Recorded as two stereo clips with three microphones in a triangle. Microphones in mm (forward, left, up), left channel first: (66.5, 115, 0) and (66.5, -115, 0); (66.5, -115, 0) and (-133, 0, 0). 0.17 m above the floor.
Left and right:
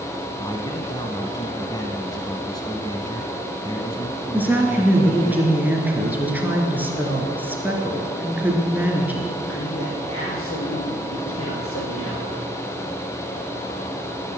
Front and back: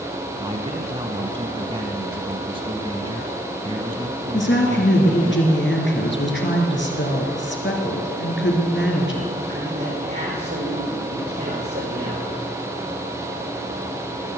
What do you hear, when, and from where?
0.4 s a man speaking: 135° left, 1.1 m
4.3 s a woman speaking: 10° right, 2.5 m
9.5 s a man speaking: 110° left, 6 m